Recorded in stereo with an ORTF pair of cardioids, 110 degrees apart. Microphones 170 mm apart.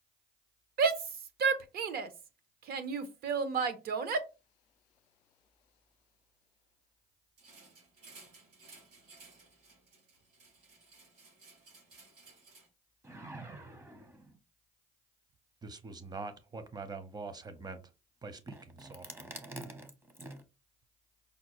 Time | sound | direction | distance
0.8 | a shout | 60° right | 0.8 m
7.4 | a rattle | 70° right | 3 m
13.0 | a whoosh | 15° right | 0.6 m
15.6 | a man speaking | 20° right | 0.6 m
18.5 | dripping | 15° right | 0.6 m